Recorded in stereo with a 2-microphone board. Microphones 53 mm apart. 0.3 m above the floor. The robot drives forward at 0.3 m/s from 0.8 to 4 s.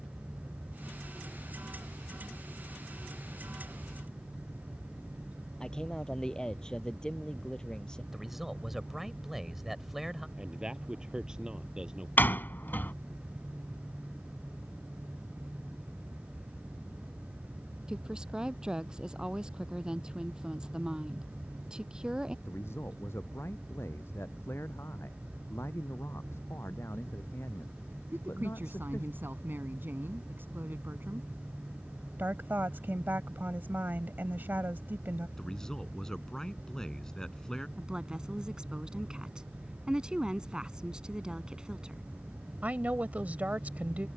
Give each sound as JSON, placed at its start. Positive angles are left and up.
{"t": 5.6, "sound": "a man speaking", "side_deg": 15}
{"t": 8.1, "sound": "a man speaking", "side_deg": -5}
{"t": 10.4, "sound": "a man speaking", "side_deg": -20}
{"t": 12.2, "sound": "a door slam", "side_deg": 40}
{"t": 17.9, "sound": "a woman speaking", "side_deg": -20}
{"t": 22.4, "sound": "a man speaking", "side_deg": 55}
{"t": 28.1, "sound": "a woman speaking", "side_deg": -45}
{"t": 32.2, "sound": "a woman speaking", "side_deg": -45}
{"t": 35.4, "sound": "a man speaking", "side_deg": 15}
{"t": 37.8, "sound": "a woman speaking", "side_deg": -15}
{"t": 42.6, "sound": "a woman speaking", "side_deg": -30}